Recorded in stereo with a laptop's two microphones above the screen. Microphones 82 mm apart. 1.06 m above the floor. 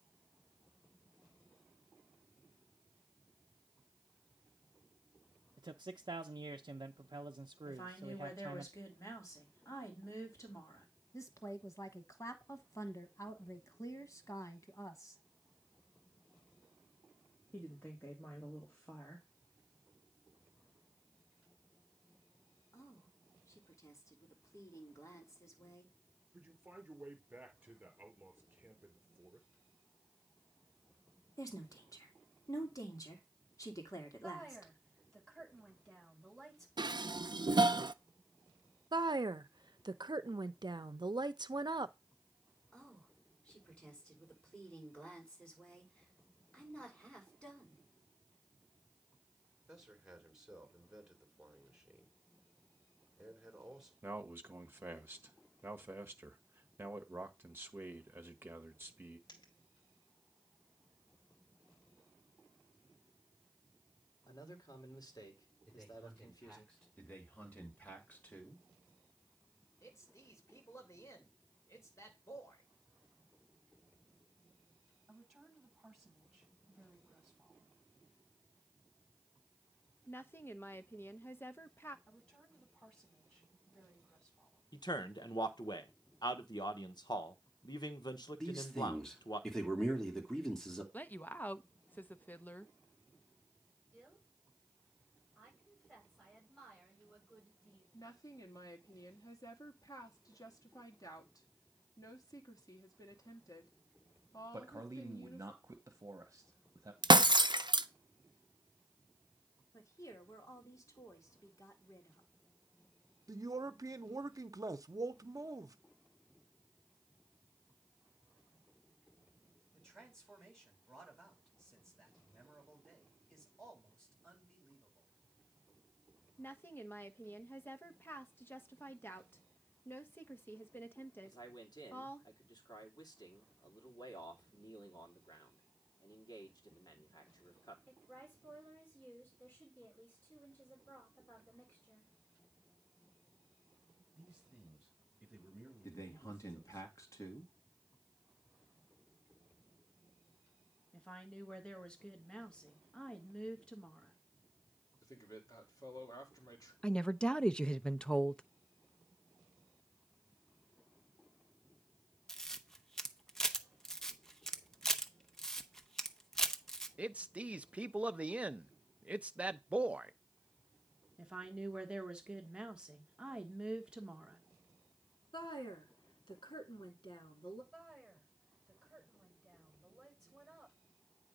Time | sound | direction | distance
5.6 | a man speaking | 60° right (ahead or behind) | 0.5 m
7.7 | a woman speaking | 40° left (ahead or behind) | 3 m
11.1 | a woman speaking | 40° left (ahead or behind) | 1.1 m
17.5 | a woman speaking | 25° left (ahead or behind) | 2.5 m
22.7 | a woman speaking | 40° left (ahead or behind) | 3 m
26.3 | a man speaking | 20° right (ahead or behind) | 3.5 m
31.4 | a woman speaking | 45° left (ahead or behind) | 2.5 m
34.2 | a woman speaking | 5° left (ahead or behind) | 8 m
36.8 | dishes clattering | 60° right (ahead or behind) | 0.5 m
38.9 | a woman speaking | 60° right (ahead or behind) | 0.7 m
42.7 | a woman speaking | 15° left (ahead or behind) | 5 m
49.7 | a man speaking | 5° right (ahead or behind) | 2.5 m
54.0 | a man speaking | 25° right (ahead or behind) | 1.4 m
59.3 | a dropped coin | 65° left (ahead or behind) | 2 m
64.3 | a man speaking | 55° left (ahead or behind) | 2.5 m
65.7 | a man speaking | 10° left (ahead or behind) | 5.5 m
67.0 | a man speaking | 20° left (ahead or behind) | 4 m
69.8 | a man speaking | 35° left (ahead or behind) | 3.5 m
75.1 | a woman speaking | centre (ahead or behind) | 8 m
80.1 | a woman speaking | 30° left (ahead or behind) | 0.9 m
82.1 | a woman speaking | 10° left (ahead or behind) | 7 m
84.7 | a man speaking | 60° left (ahead or behind) | 1.0 m
88.4 | a man speaking | 5° left (ahead or behind) | 2.5 m
90.9 | a woman speaking | 20° left (ahead or behind) | 0.7 m
93.9 | a woman speaking | 10° left (ahead or behind) | 6.5 m
97.9 | a woman speaking | 45° left (ahead or behind) | 2.5 m
104.5 | a man speaking | 40° right (ahead or behind) | 1.2 m
107.0 | breaking glass | 65° right (ahead or behind) | 0.5 m
109.7 | a woman speaking | 40° left (ahead or behind) | 2.5 m
113.3 | a man speaking | 45° right (ahead or behind) | 0.7 m
119.7 | a man speaking | 5° left (ahead or behind) | 8 m
126.4 | a woman speaking | 25° left (ahead or behind) | 1.2 m
131.2 | a man speaking | 55° left (ahead or behind) | 2.5 m
137.9 | a woman speaking | 25° left (ahead or behind) | 4 m
144.2 | a man speaking | 15° right (ahead or behind) | 5 m
145.8 | a man speaking | 40° left (ahead or behind) | 2 m
150.9 | a woman speaking | 10° left (ahead or behind) | 1.8 m
155.0 | a man speaking | 50° left (ahead or behind) | 2.5 m
156.8 | a woman speaking | 10° left (ahead or behind) | 0.6 m
162.3 | a camera shutter | 5° left (ahead or behind) | 0.9 m
167.0 | a man speaking | 15° right (ahead or behind) | 0.6 m
171.2 | a woman speaking | 10° right (ahead or behind) | 1.3 m
175.3 | a woman speaking | 75° left (ahead or behind) | 2.5 m
177.7 | a woman speaking | centre (ahead or behind) | 6.5 m